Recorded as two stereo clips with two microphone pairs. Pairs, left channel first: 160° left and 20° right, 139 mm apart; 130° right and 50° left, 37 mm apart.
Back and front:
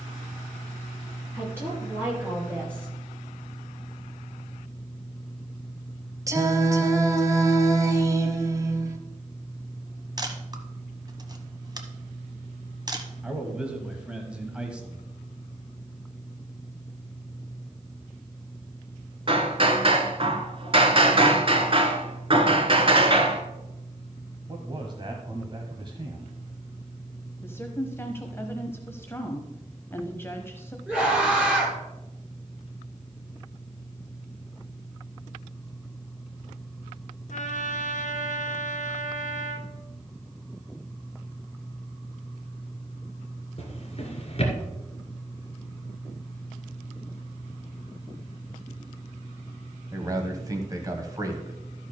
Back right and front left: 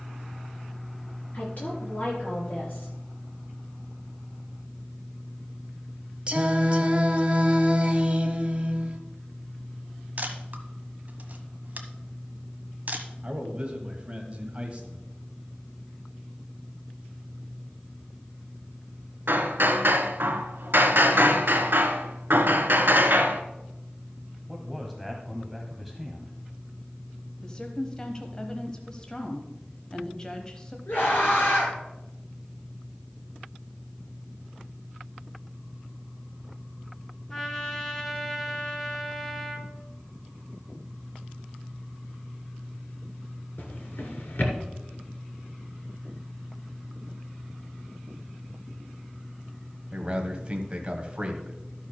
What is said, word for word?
I don't like all this. Time. I will visit my friends in Iceland. What was that on the back of his hand? The circumstantial evidence was strong, and the judge supported. I rather think they got afraid of it.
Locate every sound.
1.3 s a woman speaking: 90° right, 5.5 m
6.3 s singing: 20° left, 1.0 m
10.2 s a camera shutter: 30° left, 1.1 m
13.2 s a man speaking: 60° left, 1.7 m
19.3 s hammering: 30° left, 1.0 m
24.5 s a man speaking: 45° right, 1.2 m
27.4 s a woman speaking: 150° right, 0.9 m
30.9 s a scream: 100° right, 5 m
37.3 s a trumpet: 160° left, 2.5 m
43.6 s a drawer: 155° right, 2.5 m
49.9 s a man speaking: 10° left, 1.4 m